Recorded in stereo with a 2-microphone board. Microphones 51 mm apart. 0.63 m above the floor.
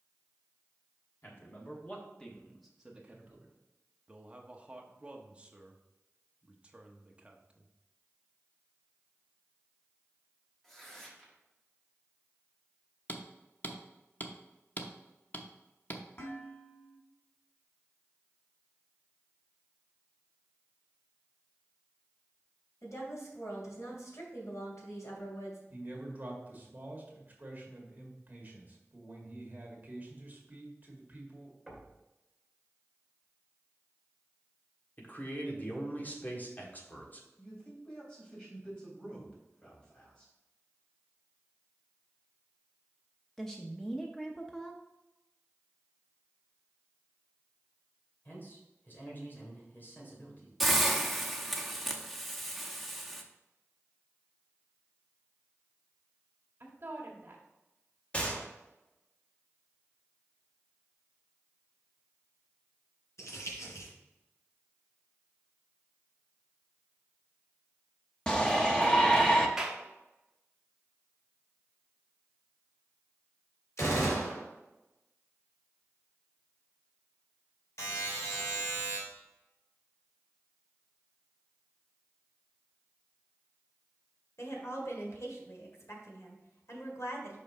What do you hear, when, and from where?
1.2 s a man speaking: 50° left (ahead or behind), 1.8 m; by 3.5 s 30° right (ahead or behind), 1.6 m
4.1 s a man speaking: 20° right (ahead or behind), 0.9 m
10.6 s tearing paper: 10° left (ahead or behind), 1.5 m
13.1 s hammering: 40° left (ahead or behind), 0.8 m
16.2 s dishes clattering: 55° left (ahead or behind), 3 m
22.8 s a woman speaking: 80° left, 2.5 m
25.7 s a man speaking: 35° right (ahead or behind), 1.8 m
31.7 s knocking: 5° left (ahead or behind), 1.9 m
35.0 s a man speaking: 35° left (ahead or behind), 1.5 m
37.4 s a man speaking: 20° left (ahead or behind), 4 m
43.4 s a woman speaking: 10° left (ahead or behind), 0.7 m
48.2 s a man speaking: 40° left (ahead or behind), 2.5 m
50.6 s a hiss: centre (ahead or behind), 0.8 m
56.6 s a woman speaking: 45° right (ahead or behind), 1.6 m
58.1 s a gunshot: 25° left (ahead or behind), 1.2 m
63.2 s crumpling: 75° left (ahead or behind), 3 m
68.3 s a shout: 20° left (ahead or behind), 0.7 m
69.6 s a clap: 10° right (ahead or behind), 1.0 m
73.8 s a gunshot: 70° left (ahead or behind), 3.5 m
77.8 s a buzzer: 70° left (ahead or behind), 2.5 m
84.4 s a woman speaking: 65° left (ahead or behind), 1.9 m